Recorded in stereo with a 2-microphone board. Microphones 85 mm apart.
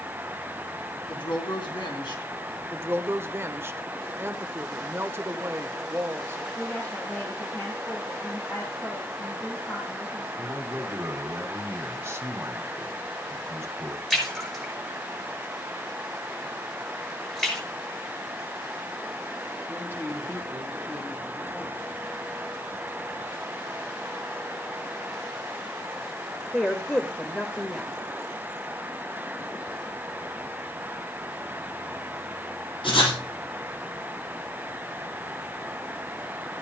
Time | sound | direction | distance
1.1 | a woman speaking | 60° left (ahead or behind) | 3 m
2.7 | a woman speaking | 30° right (ahead or behind) | 1.0 m
6.5 | a woman speaking | 25° left (ahead or behind) | 2.5 m
10.4 | a man speaking | 25° right (ahead or behind) | 2.5 m
14.1 | a splash | 5° left (ahead or behind) | 6.5 m
19.7 | a man speaking | 25° left (ahead or behind) | 7 m
26.5 | a woman speaking | 15° left (ahead or behind) | 1.5 m
32.8 | writing | 85° left | 3.5 m